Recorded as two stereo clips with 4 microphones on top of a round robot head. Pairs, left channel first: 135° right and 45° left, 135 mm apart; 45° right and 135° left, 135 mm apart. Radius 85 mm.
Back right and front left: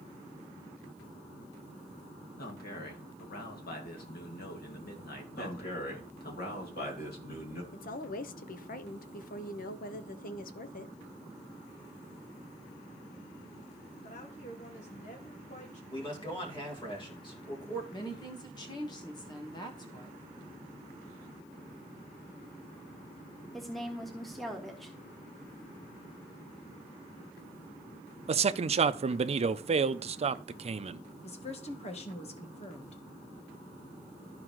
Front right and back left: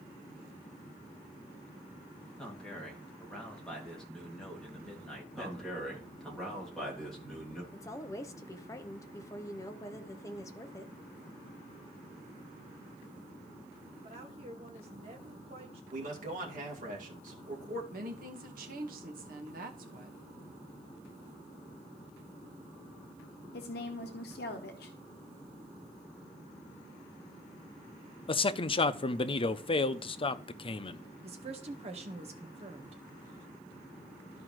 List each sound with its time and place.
2.4 s a man speaking: 130° right, 2 m
5.4 s a man speaking: 130° right, 3 m
7.7 s a woman speaking: 115° right, 0.7 m
14.0 s a woman speaking: 175° right, 2.0 m
15.9 s a man speaking: 165° left, 2 m
17.9 s a woman speaking: 160° left, 1.4 m
23.5 s a woman speaking: 45° right, 1.0 m
28.3 s a man speaking: 5° left, 0.6 m
31.2 s a woman speaking: straight behind, 1.4 m